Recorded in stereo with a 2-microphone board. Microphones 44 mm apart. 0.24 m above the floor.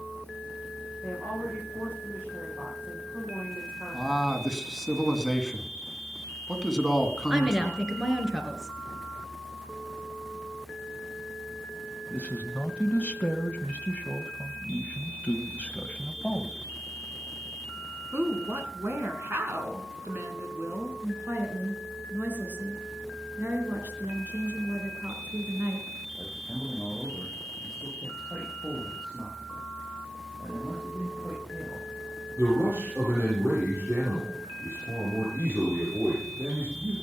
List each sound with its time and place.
1.0 s a woman speaking: 45° right (ahead or behind), 9.5 m
3.9 s a man speaking: centre (ahead or behind), 2 m
7.3 s a woman speaking: 15° right (ahead or behind), 3.5 m
12.1 s a man speaking: 30° left (ahead or behind), 1.2 m
18.1 s a woman speaking: 55° right (ahead or behind), 2.5 m
21.0 s a woman speaking: 40° right (ahead or behind), 4 m
26.2 s a man speaking: 10° right (ahead or behind), 8.5 m
32.4 s a man speaking: 65° right (ahead or behind), 8 m